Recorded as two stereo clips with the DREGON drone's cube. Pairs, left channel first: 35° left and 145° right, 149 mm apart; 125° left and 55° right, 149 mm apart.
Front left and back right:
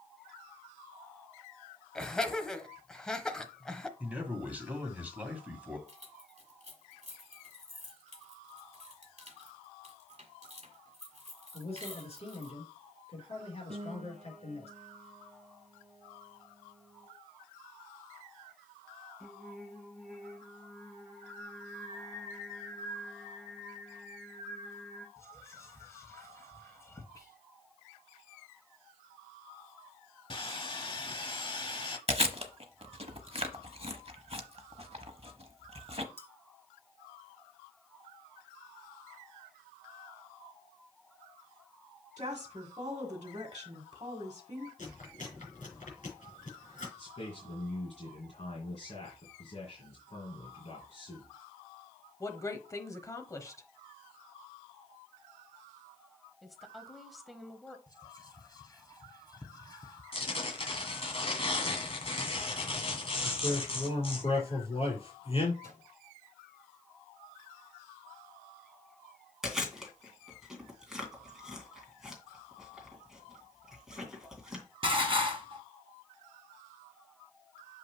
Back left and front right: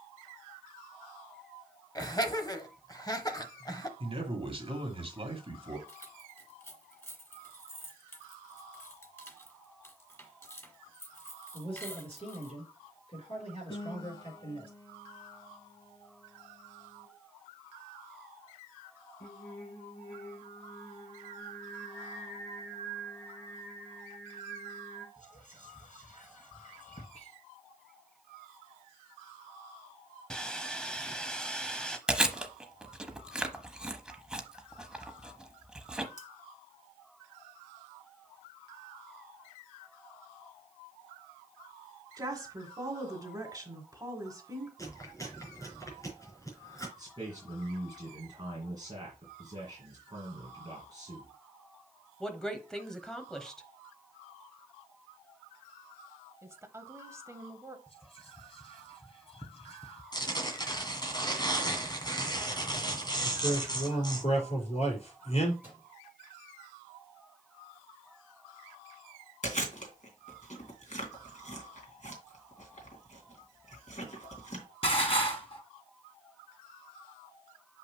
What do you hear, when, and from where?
1.9 s laughter: 115° left, 1.1 m
4.0 s a man speaking: 70° right, 2.0 m
5.9 s keys jangling: 165° right, 1.5 m
11.5 s a man speaking: 75° left, 4.5 m
13.7 s a piano: 175° right, 1.7 m
19.2 s singing: 125° left, 2.5 m
25.2 s whispering: 105° left, 3 m
27.1 s whispering: 100° left, 2.5 m
30.3 s sawing: 45° left, 1.0 m
32.1 s chewing: 140° right, 1.0 m
36.2 s cutlery clinking: 40° right, 1.8 m
42.2 s a woman speaking: 105° right, 1.6 m
44.8 s chewing: 60° left, 4 m
47.0 s a man speaking: straight ahead, 2.5 m
52.2 s a woman speaking: 45° left, 1.0 m
56.4 s a woman speaking: 55° right, 1.0 m
57.9 s whispering: 90° left, 1.5 m
60.1 s tearing paper: 70° left, 1.7 m
63.2 s a man speaking: 80° left, 4.5 m
65.6 s a microwave: 25° left, 5.5 m
69.4 s chewing: 130° left, 2.5 m
74.8 s dishes clattering: 165° left, 1.5 m